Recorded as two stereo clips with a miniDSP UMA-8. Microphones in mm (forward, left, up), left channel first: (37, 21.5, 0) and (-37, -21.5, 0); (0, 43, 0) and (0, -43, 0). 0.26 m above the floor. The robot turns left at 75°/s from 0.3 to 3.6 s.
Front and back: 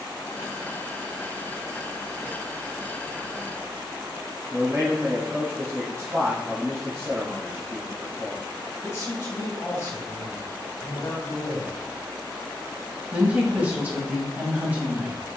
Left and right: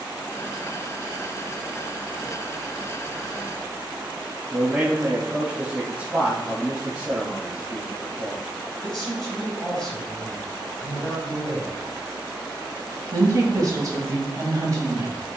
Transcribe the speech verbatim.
No later may approach the sacred spot while the mystic ceremony is being performed. It suits me also, I'm not aware. Then take this as a week and hunting night.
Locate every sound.
4.5 s a man speaking: 155° right, 1.4 m
8.8 s a man speaking: 10° left, 1.6 m
13.1 s a woman speaking: 90° right, 1.3 m